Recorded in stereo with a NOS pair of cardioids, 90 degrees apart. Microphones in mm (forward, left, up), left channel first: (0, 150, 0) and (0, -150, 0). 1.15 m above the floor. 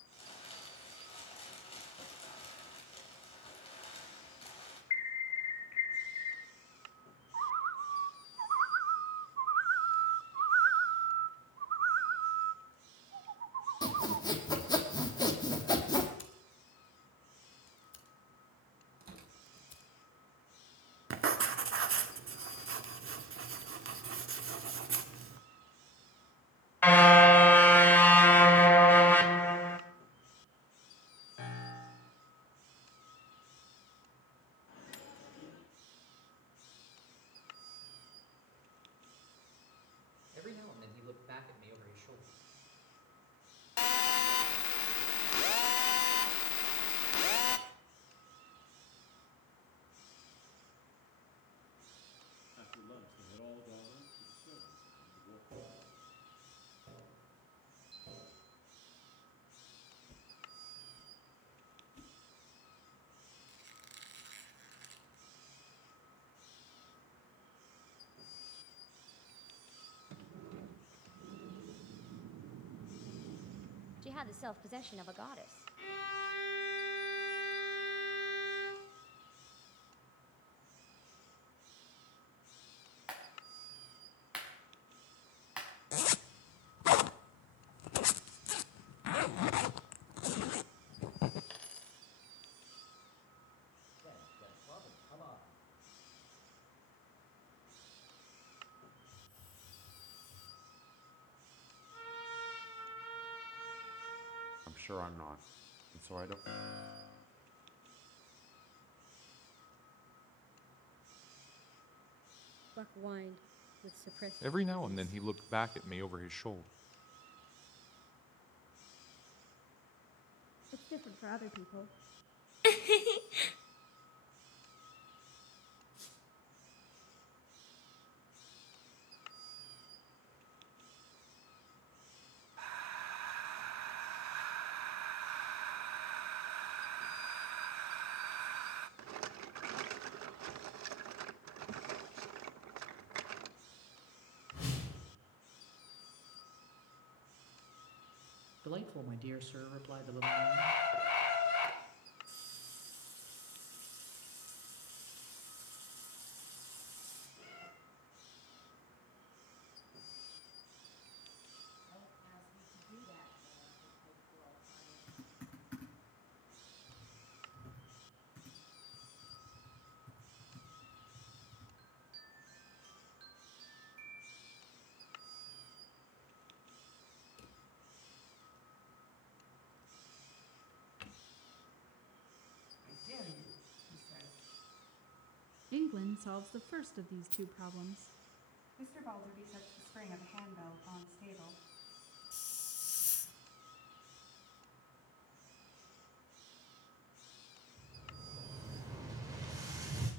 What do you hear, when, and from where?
0.1 s crumpling: 20° left, 5.5 m
4.9 s an alarm: 60° left, 4 m
7.3 s a bird: 40° right, 0.7 m
13.8 s sawing: 15° left, 3 m
16.2 s scissors: 40° left, 2.5 m
19.0 s tearing paper: 30° right, 5 m
21.1 s writing: 45° right, 1.8 m
26.8 s a car horn: 5° left, 2.5 m
31.4 s a piano: 65° left, 6 m
34.7 s a microwave: 45° left, 1.7 m
40.3 s a man speaking: 30° right, 5.5 m
43.8 s a phone buzzing: 70° left, 1.5 m
52.6 s a man speaking: 35° left, 2.5 m
55.5 s tapping: 25° right, 3.5 m
57.9 s a chime: 15° right, 2.5 m
60.1 s a whoosh: 25° left, 2 m
63.5 s a squeak: 35° right, 1.9 m
70.1 s a sliding door: 65° right, 1.0 m
74.0 s a woman speaking: 5° right, 1.1 m
75.8 s a violin: 40° left, 5 m
83.1 s a clap: 5° right, 6.5 m
85.9 s a zipper: 60° left, 0.5 m
91.5 s a dropped coin: 5° left, 2.5 m
94.0 s a man speaking: 20° left, 5.5 m
99.1 s a hiss: 60° left, 3.5 m
101.9 s a trumpet: 20° left, 8.5 m
104.7 s a man speaking: 5° right, 1.3 m
106.5 s a piano: 45° left, 1.6 m
112.8 s a woman speaking: 40° right, 0.6 m
114.4 s a man speaking: straight ahead, 0.6 m
120.7 s a woman speaking: 45° left, 0.9 m
122.6 s a giggle: 35° left, 0.5 m
125.9 s a squeak: 45° left, 8.5 m
132.6 s breathing: 60° right, 0.8 m
139.0 s a rattle: 60° right, 0.8 m
144.5 s a whoosh: 45° left, 7 m
148.6 s a man speaking: 55° right, 2.5 m
150.2 s a scream: 70° left, 6 m
152.3 s a running tap: 5° right, 8.5 m
157.4 s a cat meowing: 40° left, 5.5 m
161.9 s a woman speaking: 10° left, 9 m
165.1 s typing on a keyboard: 5° left, 9 m
171.8 s a chime: 55° right, 5 m
177.4 s a drawer: 45° left, 1.1 m
182.8 s a woman speaking: straight ahead, 9.5 m
185.7 s a woman speaking: 45° right, 0.8 m
187.3 s a rattle: 15° right, 1.1 m
188.8 s a woman speaking: 5° right, 9.5 m
192.3 s a hiss: 50° left, 0.8 m
197.8 s an explosion: 10° right, 5 m